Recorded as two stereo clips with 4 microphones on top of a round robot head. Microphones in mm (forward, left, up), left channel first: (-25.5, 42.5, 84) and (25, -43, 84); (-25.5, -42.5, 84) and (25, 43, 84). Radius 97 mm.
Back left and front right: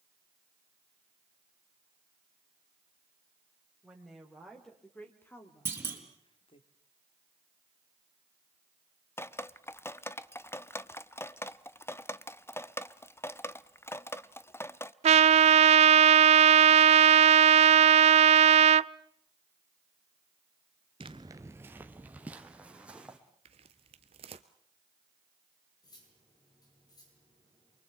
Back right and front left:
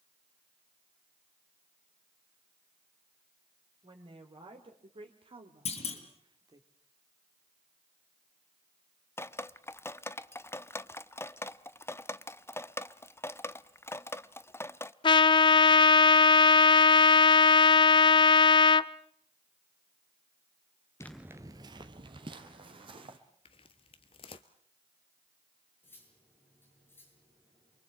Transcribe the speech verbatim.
When they arrived at the great calabash tree, they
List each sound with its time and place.
3.8 s a woman speaking: 25° left, 3.5 m; by 6.7 s 110° left, 2.5 m
5.7 s a clunk: 125° right, 4.5 m
9.2 s dripping: straight behind, 0.9 m
15.0 s a trumpet: 75° right, 0.5 m
21.0 s footsteps: 70° right, 0.6 m; by 23.2 s 20° left, 3 m
23.4 s footsteps: 85° right, 0.8 m
25.8 s cutlery clinking: 170° left, 8 m